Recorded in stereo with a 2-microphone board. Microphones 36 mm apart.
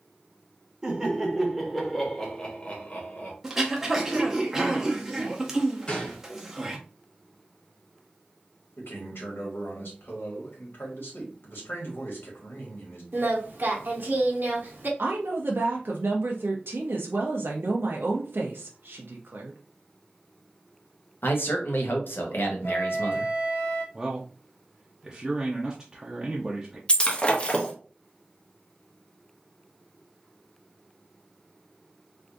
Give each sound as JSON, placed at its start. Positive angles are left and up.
{"t": 0.8, "sound": "laughter", "side_deg": -20, "distance_m": 1.5}
{"t": 3.4, "sound": "throat clearing", "side_deg": -10, "distance_m": 0.6}
{"t": 5.9, "sound": "a gunshot", "side_deg": 30, "distance_m": 2.0}
{"t": 8.8, "sound": "a man speaking", "side_deg": 75, "distance_m": 1.8}
{"t": 13.1, "sound": "singing", "side_deg": -65, "distance_m": 1.0}
{"t": 15.0, "sound": "a woman speaking", "side_deg": -85, "distance_m": 0.5}
{"t": 21.2, "sound": "a man speaking", "side_deg": 85, "distance_m": 0.9}
{"t": 22.6, "sound": "a flute", "side_deg": 75, "distance_m": 1.5}
{"t": 23.9, "sound": "a man speaking", "side_deg": -15, "distance_m": 0.5}
{"t": 26.9, "sound": "breaking glass", "side_deg": 30, "distance_m": 0.7}